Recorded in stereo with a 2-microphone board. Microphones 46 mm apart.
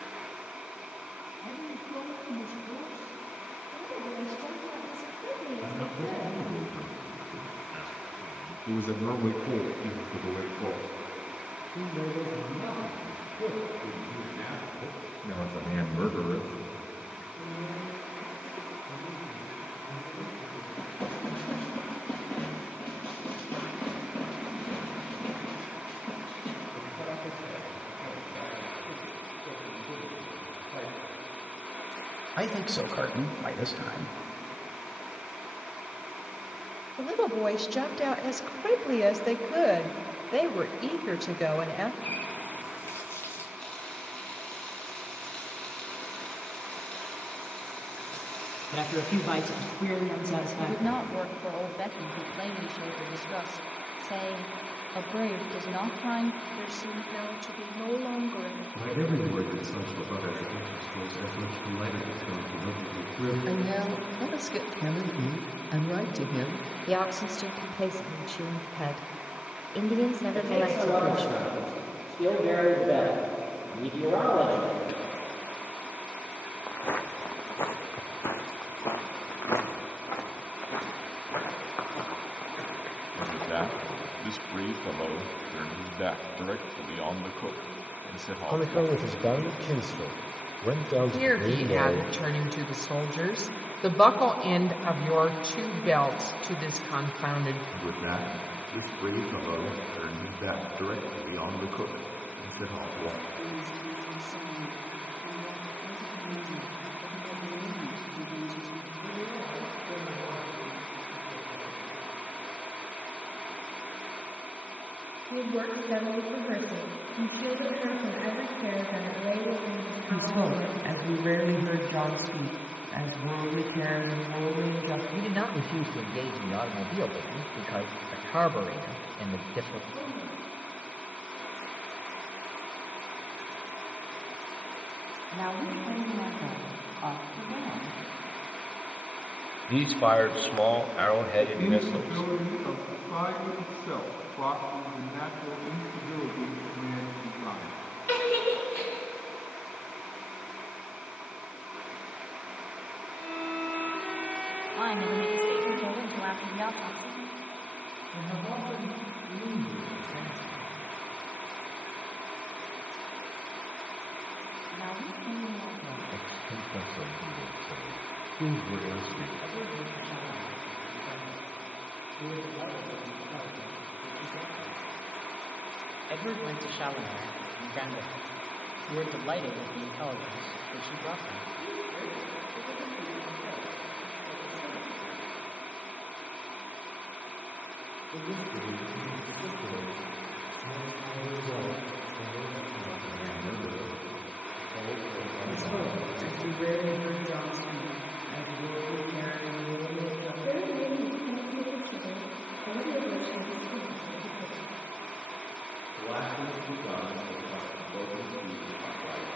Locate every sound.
1.4 s a woman speaking: 60° left (ahead or behind), 2 m
3.7 s a woman speaking: 25° left (ahead or behind), 7.5 m
5.6 s a man speaking: centre (ahead or behind), 3.5 m
8.7 s a man speaking: 55° left (ahead or behind), 2.5 m
11.6 s a man speaking: 65° left (ahead or behind), 4.5 m
15.2 s a man speaking: 40° left (ahead or behind), 3 m
17.4 s a woman speaking: 45° left (ahead or behind), 10 m
20.7 s dishes clattering: 50° left (ahead or behind), 5.5 m
26.7 s a man speaking: 70° left (ahead or behind), 7.5 m
32.4 s a man speaking: 15° right (ahead or behind), 1.2 m
37.0 s a woman speaking: 5° right (ahead or behind), 1.0 m
42.0 s a running tap: 60° left (ahead or behind), 2.5 m
43.6 s frying: 30° left (ahead or behind), 6 m
48.7 s a man speaking: 25° left (ahead or behind), 2 m
50.6 s a woman speaking: 15° left (ahead or behind), 1.4 m
56.6 s a woman speaking: 5° left (ahead or behind), 0.9 m
58.8 s a man speaking: 15° right (ahead or behind), 3 m
63.5 s a woman speaking: 10° right (ahead or behind), 1.5 m
66.9 s a woman speaking: 10° left (ahead or behind), 0.9 m
70.3 s a man speaking: 20° left (ahead or behind), 6 m
76.7 s footsteps: 35° left (ahead or behind), 1.2 m; by 84.0 s 65° left (ahead or behind), 5.5 m
83.2 s a man speaking: 20° right (ahead or behind), 1.3 m
88.5 s a man speaking: 5° left (ahead or behind), 0.9 m
91.1 s a woman speaking: 15° left (ahead or behind), 0.9 m
97.7 s a man speaking: 55° right (ahead or behind), 2.5 m
103.3 s a woman speaking: 5° right (ahead or behind), 4 m
109.0 s a man speaking: 65° left (ahead or behind), 7 m
115.3 s a woman speaking: 25° right (ahead or behind), 4 m
120.1 s a woman speaking: 55° right (ahead or behind), 2 m
125.1 s a man speaking: 20° right (ahead or behind), 1.0 m
129.9 s a woman speaking: 25° left (ahead or behind), 4.5 m
135.3 s a woman speaking: 50° right (ahead or behind), 2.5 m
139.7 s a man speaking: 25° left (ahead or behind), 1.1 m
141.4 s a man speaking: 40° left (ahead or behind), 3 m
148.1 s a giggle: 50° left (ahead or behind), 3.5 m
153.1 s a violin: 60° left (ahead or behind), 9.5 m
154.8 s a woman speaking: 25° right (ahead or behind), 1.9 m
158.1 s a man speaking: 70° left (ahead or behind), 5.5 m
164.7 s a woman speaking: 45° left (ahead or behind), 2 m
166.1 s a man speaking: 25° right (ahead or behind), 1.2 m
169.4 s a man speaking: 60° left (ahead or behind), 7 m
176.1 s a man speaking: 25° right (ahead or behind), 1.4 m
181.6 s a woman speaking: 50° left (ahead or behind), 7 m
188.1 s a man speaking: 25° left (ahead or behind), 7.5 m
192.7 s a man speaking: 15° left (ahead or behind), 5.5 m
195.5 s a woman speaking: 75° left (ahead or behind), 4.5 m
200.4 s a woman speaking: 70° left (ahead or behind), 6.5 m
206.0 s a man speaking: 70° left (ahead or behind), 6.5 m